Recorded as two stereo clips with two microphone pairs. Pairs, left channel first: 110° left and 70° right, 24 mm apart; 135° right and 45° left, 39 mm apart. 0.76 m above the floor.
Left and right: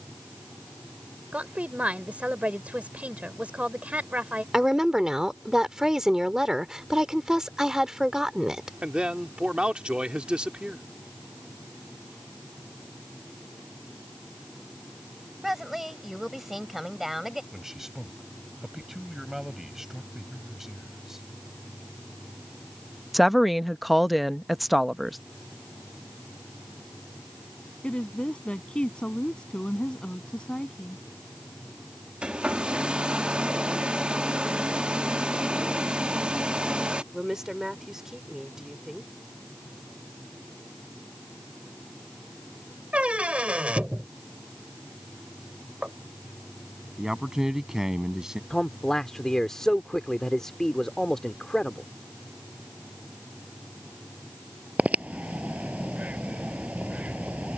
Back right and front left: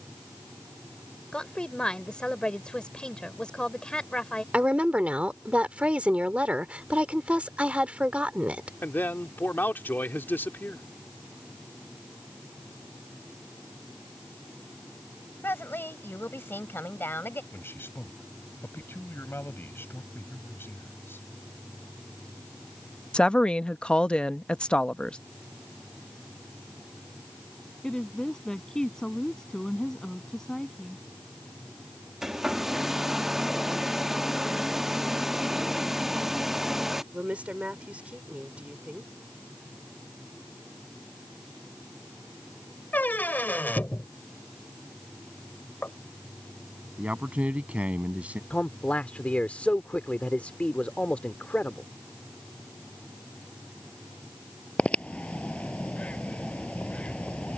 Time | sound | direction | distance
1.3 | a woman speaking | 65° right | ?
4.5 | a woman speaking | 5° right | ?
8.8 | a man speaking | 110° right | ?
15.4 | a woman speaking | 150° right | ?
17.5 | a man speaking | 145° right | ?
23.1 | a woman speaking | 160° right | ?
27.8 | a woman speaking | 155° left | ?
32.2 | a hair dryer | 30° right | ?
37.1 | a woman speaking | 5° right | ?
42.9 | a squeak | 95° right | ?
47.0 | a man speaking | 5° right | ?
48.5 | a man speaking | 175° left | ?
54.8 | breathing | 75° right | ?